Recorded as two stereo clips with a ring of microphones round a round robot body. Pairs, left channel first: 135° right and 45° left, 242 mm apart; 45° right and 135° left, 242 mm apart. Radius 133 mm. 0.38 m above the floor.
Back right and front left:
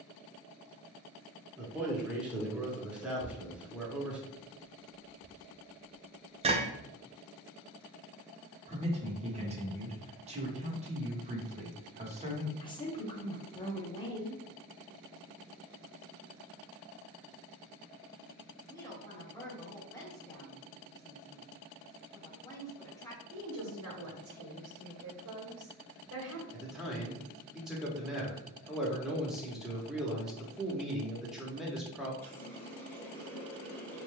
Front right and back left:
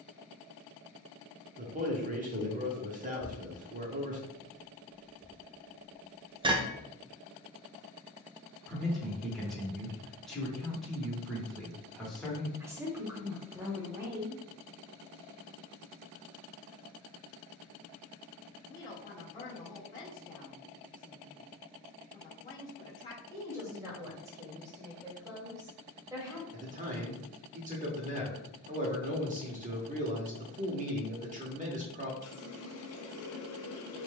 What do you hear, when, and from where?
1.6 s a man speaking: 125° left, 1.0 m
3.2 s knocking: 85° left, 0.5 m
8.7 s a man speaking: 40° left, 1.3 m
12.6 s a woman speaking: 165° right, 0.8 m
18.7 s a woman speaking: 85° right, 1.2 m
23.3 s a woman speaking: 60° left, 1.7 m
26.5 s a man speaking: 130° left, 0.8 m
32.2 s a running tap: 55° right, 0.9 m